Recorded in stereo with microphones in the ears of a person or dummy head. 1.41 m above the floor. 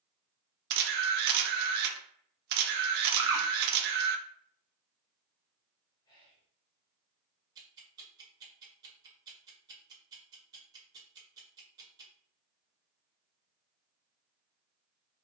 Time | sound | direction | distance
0.7 | a camera shutter | 50° right (ahead or behind) | 0.6 m
3.2 | a bird | 25° right (ahead or behind) | 0.5 m
6.0 | whispering | 15° left (ahead or behind) | 0.9 m
7.5 | ticking | 20° right (ahead or behind) | 1.2 m